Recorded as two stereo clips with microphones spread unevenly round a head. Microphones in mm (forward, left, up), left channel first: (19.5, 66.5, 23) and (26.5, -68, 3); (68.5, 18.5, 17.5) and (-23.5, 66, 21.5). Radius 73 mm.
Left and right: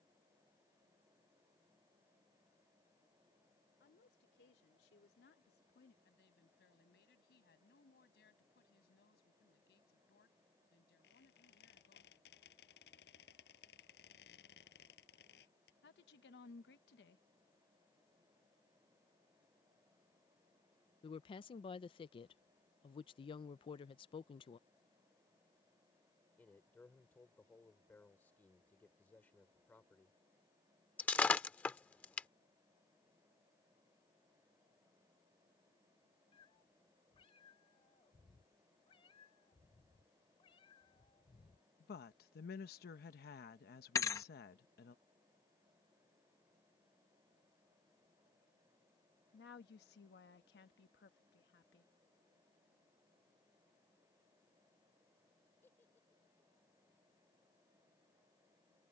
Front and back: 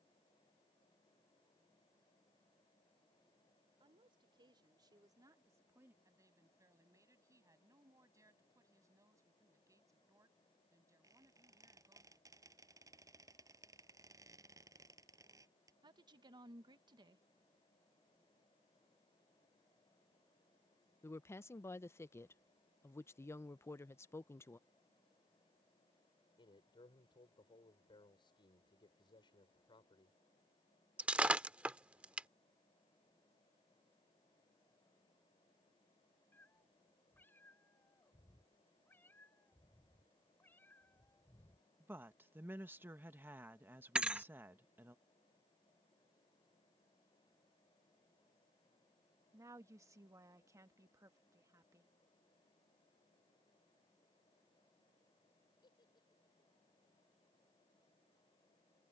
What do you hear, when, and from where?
3.8 s a woman speaking: 115° left; by 6.0 s 85° left
6.0 s a woman speaking: 95° left
11.0 s a squeak: 95° left
15.8 s a woman speaking: 105° left
21.0 s a woman speaking: 40° left
26.4 s a man speaking: 15° left
31.0 s breaking glass: 110° left
36.3 s a cat meowing: 45° left
41.8 s a woman speaking: 80° left
44.0 s a thud: 85° left
49.3 s a woman speaking: 90° left
55.6 s a giggle: 20° left